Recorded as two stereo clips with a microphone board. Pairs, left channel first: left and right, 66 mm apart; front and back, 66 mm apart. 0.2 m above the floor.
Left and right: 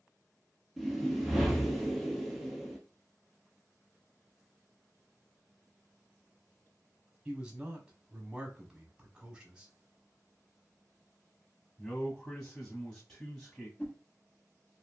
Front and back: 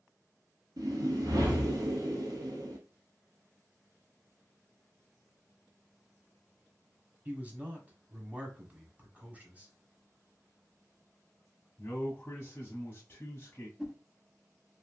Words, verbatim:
He was not remarkably precocious. No criticism was too scathing.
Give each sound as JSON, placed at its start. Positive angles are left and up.
{"t": 0.8, "sound": "a whoosh", "azimuth_deg": -175, "distance_m": 1.1}
{"t": 7.2, "sound": "a man speaking", "azimuth_deg": -150, "distance_m": 1.0}
{"t": 11.8, "sound": "a man speaking", "azimuth_deg": 10, "distance_m": 1.2}
{"t": 13.8, "sound": "a whoosh", "azimuth_deg": 100, "distance_m": 0.8}